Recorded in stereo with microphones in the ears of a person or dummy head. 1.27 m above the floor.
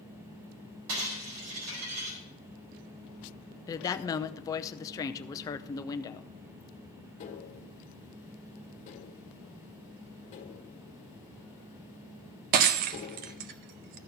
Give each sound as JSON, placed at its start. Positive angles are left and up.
{"t": 0.9, "sound": "breaking glass", "side_deg": -75, "distance_m": 4.0}
{"t": 3.7, "sound": "a woman speaking", "side_deg": 20, "distance_m": 0.5}
{"t": 7.2, "sound": "tapping", "side_deg": 40, "distance_m": 1.5}
{"t": 12.5, "sound": "breaking glass", "side_deg": -45, "distance_m": 0.5}